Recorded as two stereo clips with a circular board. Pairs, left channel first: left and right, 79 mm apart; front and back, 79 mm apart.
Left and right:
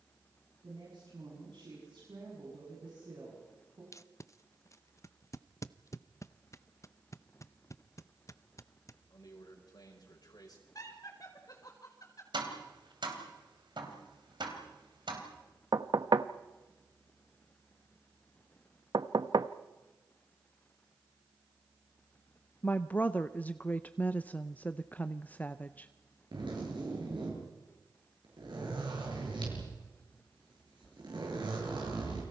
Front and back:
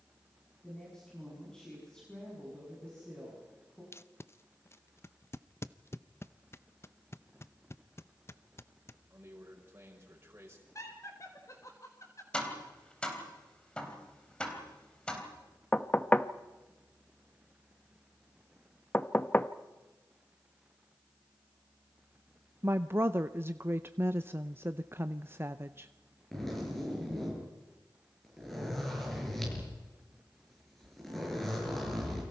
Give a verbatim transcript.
The next moment she had scrambled over the sill. On the ordered planes were traced. My brother is a great medicine, said the cunning savage.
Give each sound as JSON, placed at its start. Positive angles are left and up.
{"t": 0.6, "sound": "a woman speaking", "azimuth_deg": -80, "distance_m": 7.5}
{"t": 3.9, "sound": "tape being pulled", "azimuth_deg": 50, "distance_m": 0.6}
{"t": 9.1, "sound": "a man speaking", "azimuth_deg": 115, "distance_m": 4.5}
{"t": 10.8, "sound": "laughter", "azimuth_deg": 50, "distance_m": 5.0}
{"t": 12.3, "sound": "tapping", "azimuth_deg": -75, "distance_m": 3.5}
{"t": 15.7, "sound": "knocking", "azimuth_deg": -70, "distance_m": 0.8}
{"t": 22.6, "sound": "a woman speaking", "azimuth_deg": 145, "distance_m": 0.6}
{"t": 26.3, "sound": "a zipper", "azimuth_deg": -85, "distance_m": 7.5}